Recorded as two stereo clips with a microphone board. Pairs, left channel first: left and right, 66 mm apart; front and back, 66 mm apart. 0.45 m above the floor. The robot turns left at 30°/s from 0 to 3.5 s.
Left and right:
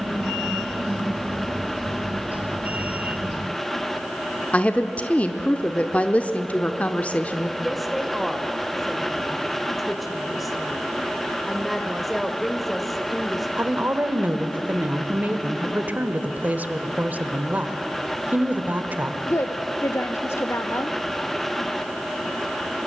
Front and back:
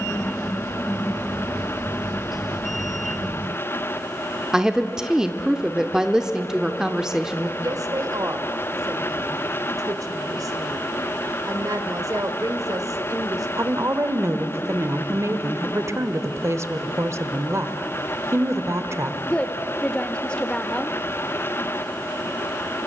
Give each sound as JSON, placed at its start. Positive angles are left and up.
{"t": 4.5, "sound": "a woman speaking", "azimuth_deg": 115, "distance_m": 0.9}
{"t": 7.6, "sound": "a woman speaking", "azimuth_deg": 180, "distance_m": 1.4}
{"t": 13.6, "sound": "a woman speaking", "azimuth_deg": -150, "distance_m": 1.2}
{"t": 19.3, "sound": "a woman speaking", "azimuth_deg": 65, "distance_m": 0.9}